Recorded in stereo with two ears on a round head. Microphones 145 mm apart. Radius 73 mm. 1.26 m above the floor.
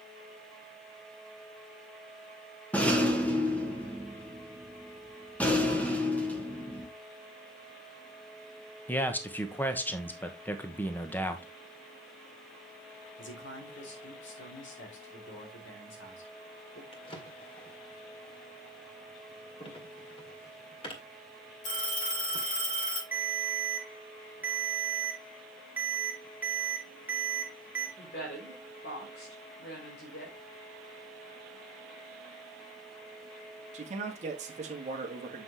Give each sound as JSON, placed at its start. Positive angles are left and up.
{"t": 2.7, "sound": "a rattle", "side_deg": 10, "distance_m": 1.4}
{"t": 8.9, "sound": "a man speaking", "side_deg": 10, "distance_m": 1.0}
{"t": 13.2, "sound": "a man speaking", "side_deg": 85, "distance_m": 3.0}
{"t": 16.9, "sound": "a drawer", "side_deg": 35, "distance_m": 1.9}
{"t": 21.6, "sound": "a phone ringing", "side_deg": 50, "distance_m": 5.0}
{"t": 23.1, "sound": "a ringtone", "side_deg": -10, "distance_m": 2.0}
{"t": 28.0, "sound": "a woman speaking", "side_deg": 70, "distance_m": 3.5}
{"t": 33.7, "sound": "a man speaking", "side_deg": -45, "distance_m": 1.9}